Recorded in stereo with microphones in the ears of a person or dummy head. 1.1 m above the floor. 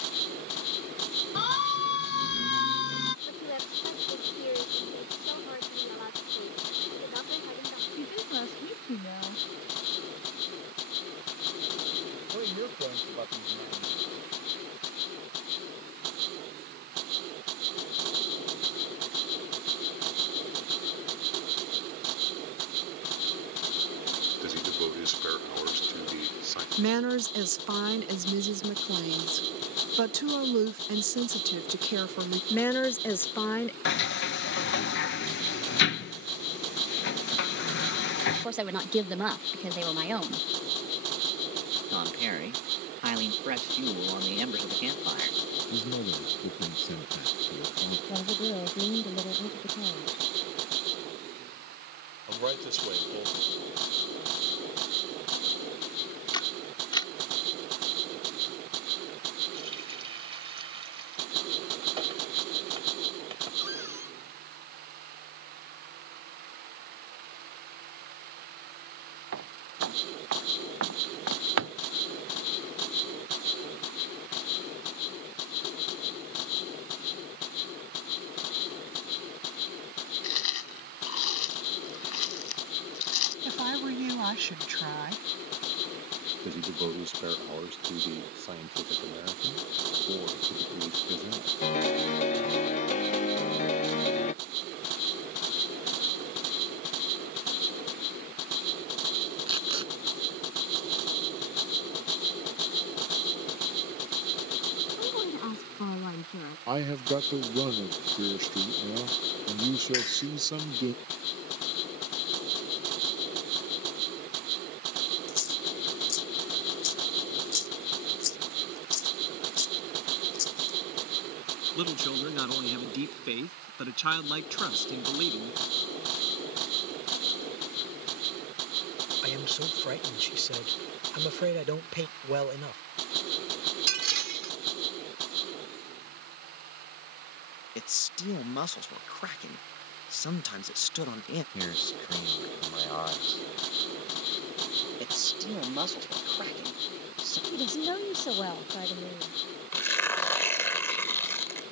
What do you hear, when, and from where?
1.4 s a siren: 65° left (ahead or behind); by 3.1 s 70° left (ahead or behind)
3.2 s a woman speaking: 80° left
8.0 s a woman speaking: 55° left (ahead or behind)
12.3 s a man speaking: 45° right (ahead or behind)
24.4 s a man speaking: 80° right
26.8 s a woman speaking: 85° right
32.5 s a woman speaking: 10° left (ahead or behind)
33.9 s a sliding door: 55° left (ahead or behind)
38.4 s a woman speaking: 5° right (ahead or behind)
41.9 s a man speaking: 40° right (ahead or behind)
45.7 s a man speaking: 80° left
48.1 s a woman speaking: 25° left (ahead or behind)
52.3 s a man speaking: 40° right (ahead or behind)
56.3 s a camera shutter: 20° left (ahead or behind)
59.5 s a running tap: 30° right (ahead or behind)
63.6 s a cupboard door: 15° right (ahead or behind)
69.3 s footsteps: 70° right (ahead or behind); by 71.7 s 75° right (ahead or behind)
80.2 s chewing: 80° left
83.5 s a woman speaking: 70° right (ahead or behind)
86.4 s a man speaking: 35° right (ahead or behind)
91.6 s a piano: 40° left (ahead or behind)
99.5 s tape being pulled: 30° right (ahead or behind)
105.0 s a woman speaking: 70° left (ahead or behind)
106.7 s a man speaking: 20° right (ahead or behind)
109.9 s a clap: 80° left
115.3 s a dropped coin: 75° left (ahead or behind)
121.8 s a man speaking: 75° right (ahead or behind)
129.2 s a man speaking: 55° right (ahead or behind)
133.9 s dishes clattering: 60° right (ahead or behind)
137.8 s a man speaking: 65° left (ahead or behind)
141.5 s a man speaking: 20° left (ahead or behind)
145.0 s a man speaking: 20° right (ahead or behind)
147.5 s a woman speaking: 20° left (ahead or behind)
149.7 s tearing paper: 10° left (ahead or behind)